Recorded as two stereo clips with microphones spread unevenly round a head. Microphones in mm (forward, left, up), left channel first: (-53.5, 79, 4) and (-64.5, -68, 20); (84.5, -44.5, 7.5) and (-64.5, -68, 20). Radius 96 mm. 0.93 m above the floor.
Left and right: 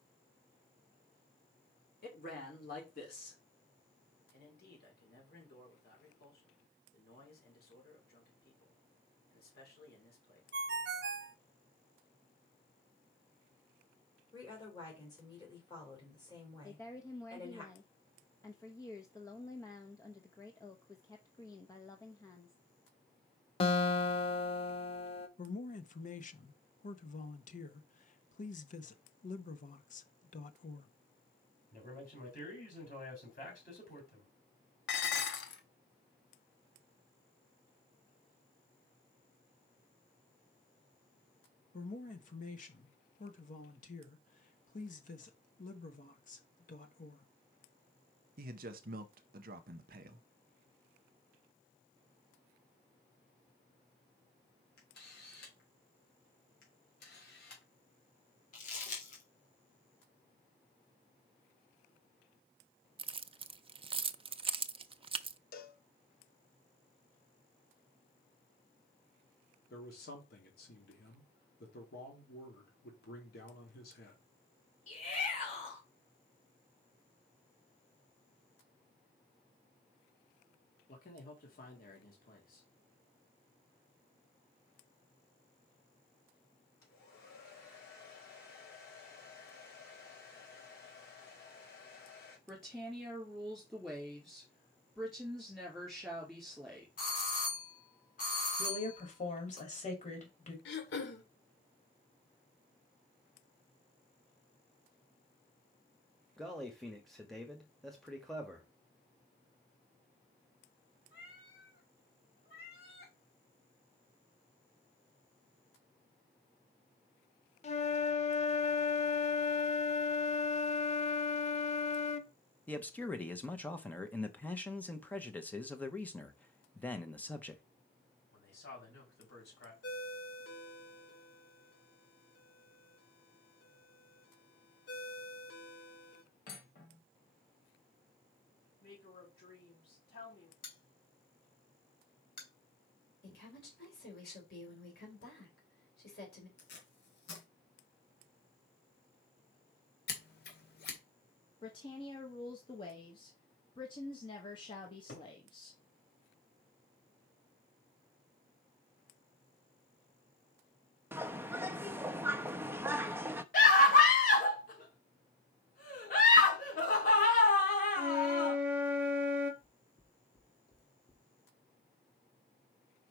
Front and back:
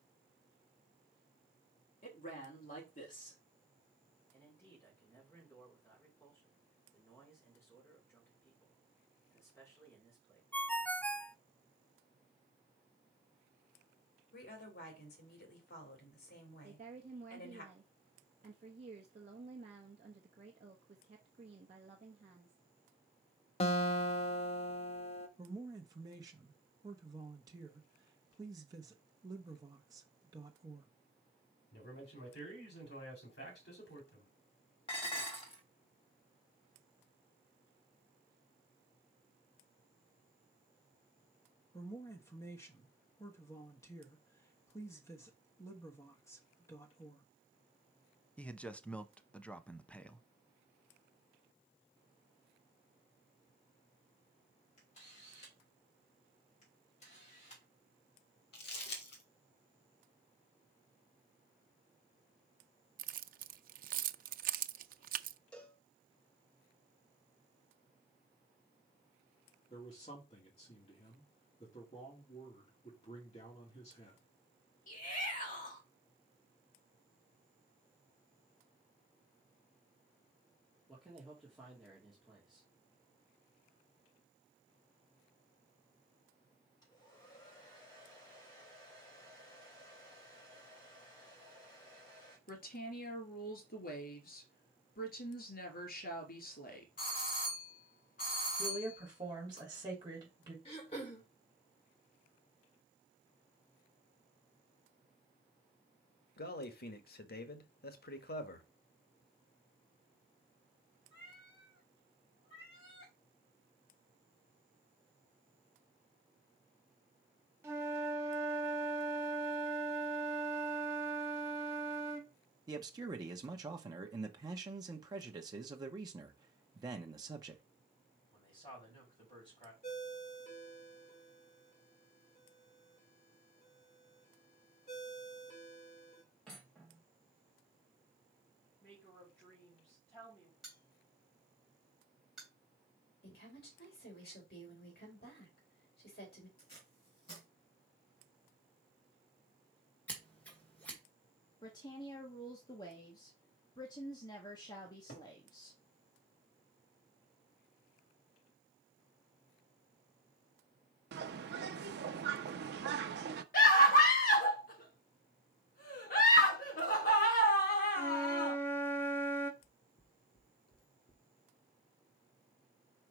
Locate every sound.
2.0 s a man speaking: 55° left, 3 m
4.3 s a man speaking: 85° left, 3.5 m
10.5 s a ringtone: 75° right, 0.5 m
14.3 s a woman speaking: 20° left, 3 m
16.6 s a woman speaking: 145° left, 0.9 m
23.6 s a guitar: 45° left, 0.7 m
25.4 s a man speaking: 115° left, 0.8 m
31.7 s a man speaking: 35° left, 3 m
34.9 s dishes clattering: 75° left, 1.0 m
41.7 s a man speaking: 75° left, 1.4 m
48.4 s a man speaking: 70° right, 0.8 m
54.8 s a camera shutter: 65° left, 3 m
58.5 s crumpling: 35° left, 1.9 m
63.0 s keys jangling: 145° right, 0.5 m
65.5 s a cowbell: 95° left, 0.7 m
69.7 s a man speaking: 65° left, 2 m
74.9 s a shout: 45° left, 2 m
80.9 s a man speaking: 100° left, 1.8 m
86.8 s a hair dryer: 75° left, 4.5 m
92.5 s a woman speaking: straight ahead, 2.5 m
97.0 s a doorbell: 50° left, 3.5 m
98.6 s a woman speaking: 120° left, 3 m
100.7 s throat clearing: 75° left, 1.4 m
106.4 s a man speaking: straight ahead, 1.0 m
111.1 s a cat meowing: 45° left, 1.5 m
117.6 s a flute: 110° left, 0.7 m
122.7 s a man speaking: 140° left, 1.0 m
128.3 s a man speaking: 70° left, 4.5 m
129.8 s a ringtone: 70° left, 1.7 m
136.5 s cutlery clinking: 95° left, 1.8 m
138.8 s a woman speaking: 95° left, 3.5 m
140.6 s a bell: 100° left, 4 m
143.2 s a woman speaking: 50° left, 3.5 m
146.6 s tape being pulled: 75° left, 2.5 m
150.1 s scissors: 90° left, 2.0 m
151.6 s a woman speaking: 55° left, 1.1 m
154.8 s a cupboard door: 50° left, 2.5 m
161.1 s a bird: 170° right, 0.7 m
163.5 s a scream: 45° left, 1.1 m
168.0 s a flute: 10° right, 0.8 m
169.6 s footsteps: 20° left, 2.0 m